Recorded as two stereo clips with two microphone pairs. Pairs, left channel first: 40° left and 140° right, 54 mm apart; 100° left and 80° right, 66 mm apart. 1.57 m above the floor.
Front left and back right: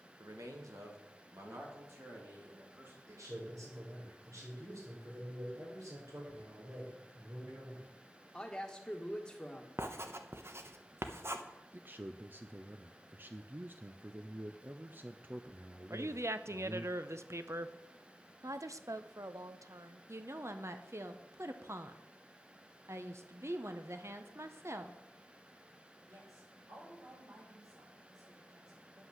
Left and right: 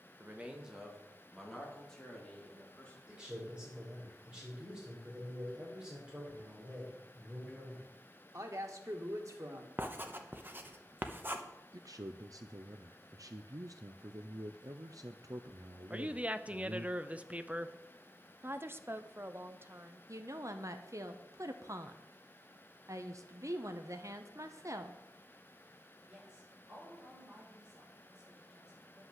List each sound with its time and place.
0.2 s a man speaking: 145° right, 1.7 m; by 3.0 s 175° left, 4.5 m
3.1 s a man speaking: 155° right, 4.5 m
8.3 s a woman speaking: 40° right, 1.7 m
9.8 s writing: 130° right, 0.9 m
11.7 s a man speaking: 95° right, 0.5 m
15.9 s a woman speaking: 145° right, 0.6 m
18.4 s a woman speaking: 130° right, 0.7 m
20.1 s a woman speaking: 110° right, 0.9 m
26.1 s a woman speaking: 155° right, 6.5 m